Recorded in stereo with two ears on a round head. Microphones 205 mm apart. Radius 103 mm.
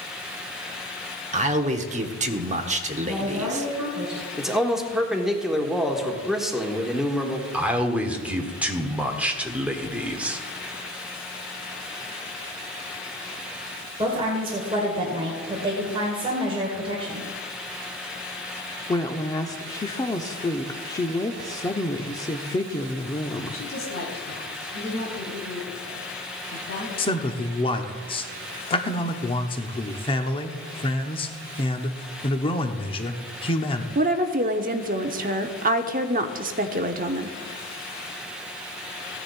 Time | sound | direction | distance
1.3 | a man speaking | 30° right (ahead or behind) | 1.0 m
3.0 | a woman speaking | 5° right (ahead or behind) | 5.5 m
4.4 | a man speaking | centre (ahead or behind) | 1.4 m
7.5 | a man speaking | 5° right (ahead or behind) | 1.2 m
14.0 | a woman speaking | 20° right (ahead or behind) | 2 m
18.9 | a woman speaking | 15° left (ahead or behind) | 0.7 m
23.5 | a woman speaking | 45° left (ahead or behind) | 4 m
27.0 | a man speaking | 20° left (ahead or behind) | 0.9 m
34.0 | a woman speaking | 35° right (ahead or behind) | 0.8 m